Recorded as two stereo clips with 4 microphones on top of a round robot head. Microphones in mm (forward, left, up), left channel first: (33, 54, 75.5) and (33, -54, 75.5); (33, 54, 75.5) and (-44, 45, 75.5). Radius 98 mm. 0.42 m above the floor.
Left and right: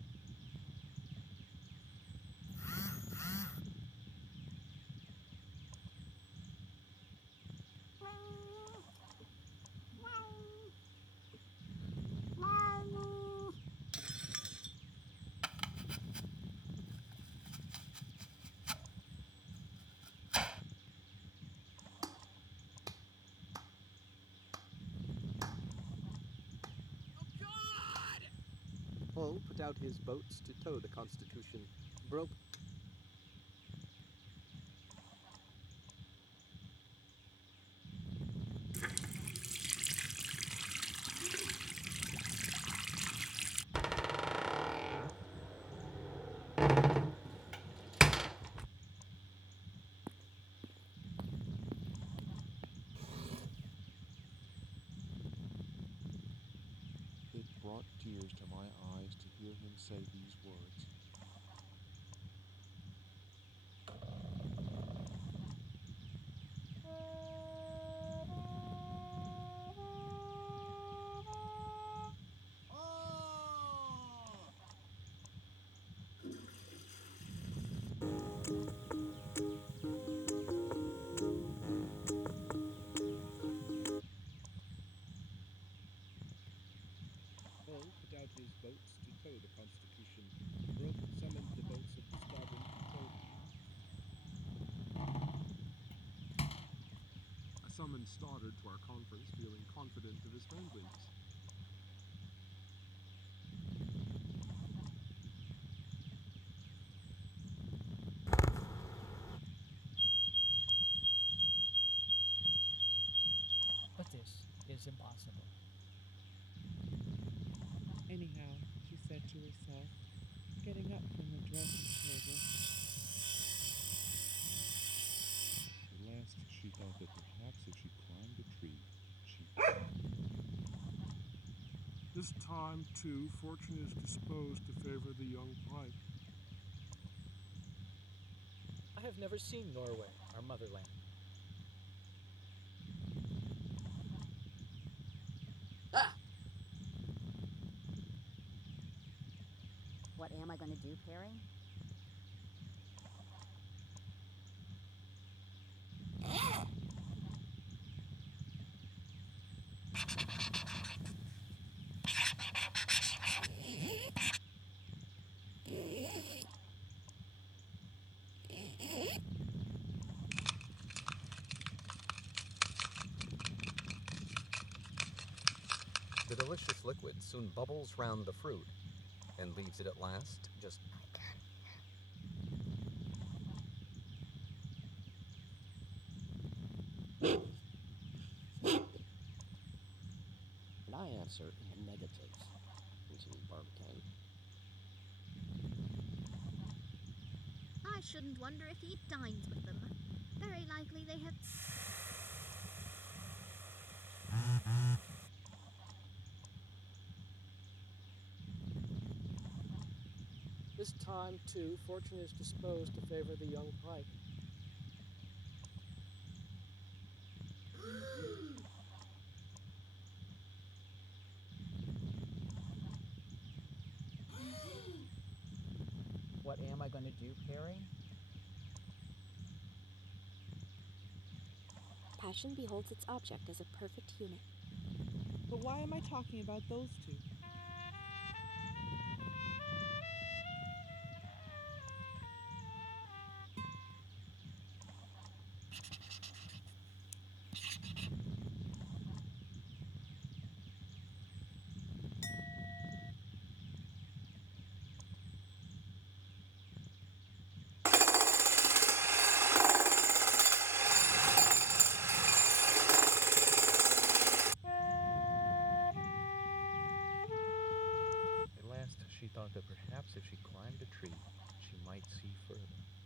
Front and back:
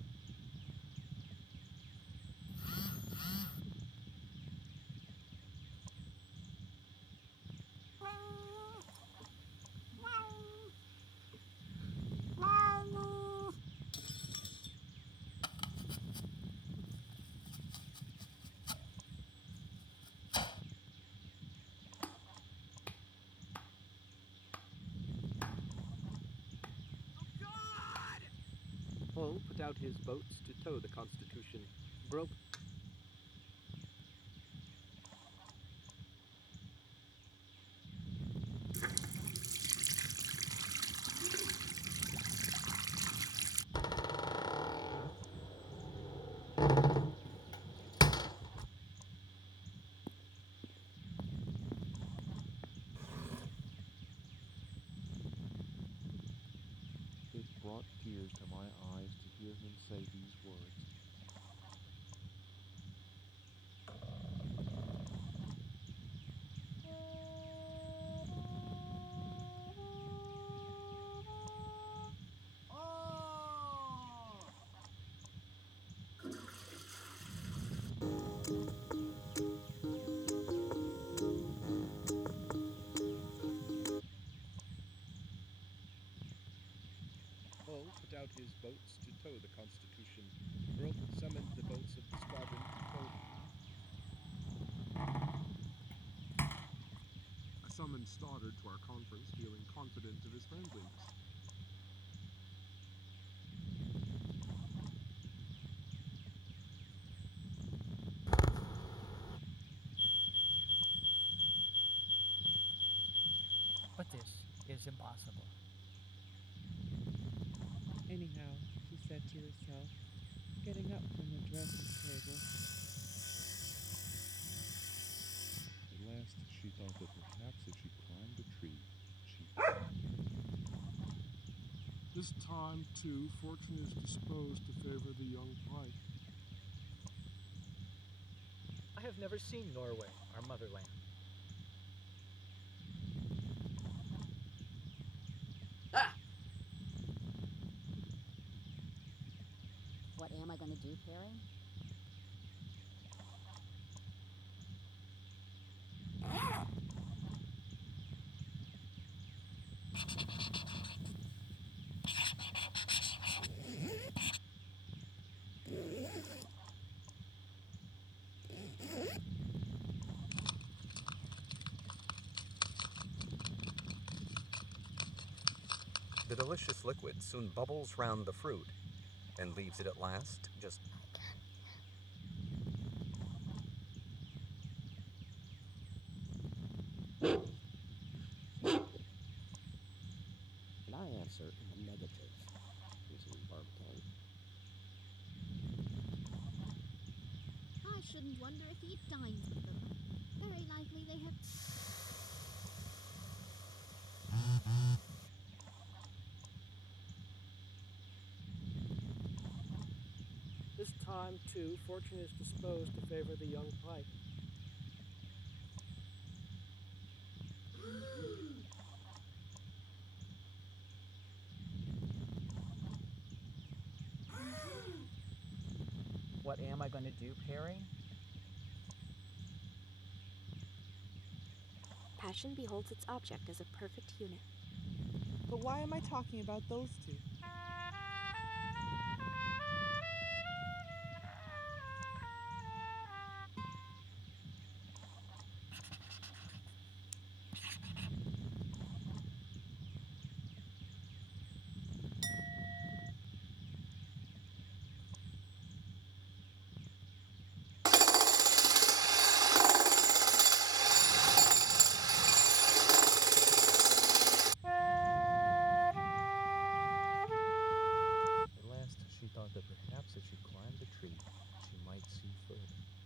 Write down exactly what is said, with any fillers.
Hull put out his boats to tow the Constitution, broke... It brought tears to my eyes to hear him say these words. Hull put out his boats to tow the Constitution. Broke summoned the boats of the squadron to tow. I summoned Stoddard to our conference, feeling confident of his friendliness. But this is impossible. Anyhow, she said to herself, getting up from the dressing table. At last, she thought that perhaps if she climbed a tree, she could. This time, too, fortune is disposed to favor the young pike. I have never seen Norway, our motherland. What am I going to do, Perry? The delicious liquid soon bubbles round the fruit and leaves it at last just... And I answer in the negative, continued Barbicane. I shouldn't wonder if he dines with them. Very likely they have... This time, too, fortune is disposed to favor the young pike. What am I going to do, Perry? Passion beholds its object as a perfect human. But why am I talking about those two? That perhaps if she climbed a tree, she might see further.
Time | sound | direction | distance
2.5 | a phone buzzing | 25° left | ?
8.0 | a cat meowing | 150° left | ?
13.9 | breaking glass | 10° right | ?
15.4 | chopping | 10° right | ?
22.0 | a clap | 55° right | ?
27.2 | a shout | 55° right | ?
29.2 | a man speaking | 55° right | ?
32.5 | a thud | 90° left | ?
38.7 | a running tap | 175° right | ?
43.7 | a door slam | 5° right | ?
50.1 | footsteps | 20° right | ?
53.0 | a drawer | 115° right | ?
57.3 | a man speaking | 70° right | ?
63.9 | a squeak | 50° right | ?
66.8 | a flute | 5° right | ?
72.7 | a shout | 105° right | ?
76.2 | a toilet flushing | 95° left | ?
78.0 | a piano | 30° left | ?
87.7 | a man speaking | 90° left | ?
92.1 | a door slam | 65° left | ?
97.6 | a man speaking | 45° left | ?
108.3 | a door slam | 30° left | ?
110.0 | a fire alarm | 10° left | ?
114.0 | a man speaking | 120° left | ?
118.1 | a woman speaking | 85° right | ?
121.5 | sawing | 45° right | ?
125.9 | a man speaking | 85° right | ?
129.6 | a dog barking | 110° right | ?
132.1 | a man speaking | 25° left | ?
139.0 | a man speaking | 70° right | ?
145.9 | a shout | 65° right | ?
150.2 | a woman speaking | 25° left | ?
156.2 | a zipper | 65° right | ?
159.9 | writing | 5° left | ?
163.4 | a zipper | 50° right | ?
170.3 | keys jangling | straight ahead | ?
176.2 | a man speaking | 140° left | ?
180.9 | whispering | 35° left | ?
187.2 | a dog barking | 90° right | ?
190.9 | a man speaking | 40° right | ?
197.8 | a woman speaking | 5° right | ?
201.4 | frying | 25° right | ?
204.3 | a phone buzzing | 20° left | ?
210.8 | a man speaking | 50° right | ?
217.7 | breathing | 35° right | ?
224.3 | breathing | 65° left | ?
226.4 | a woman speaking | 135° left | ?
232.2 | a woman speaking | 95° right | ?
235.5 | a woman speaking | 60° left | ?
237.4 | a trumpet | 80° left | ?
243.6 | a guitar | 75° right | ?
245.7 | writing | 105° right | ?
247.1 | a pop | 85° left | ?
252.2 | a clink | 155° left | ?
257.9 | hammering | 155° right | ?
264.6 | a flute | 100° left | ?
268.6 | a man speaking | 15° right | ?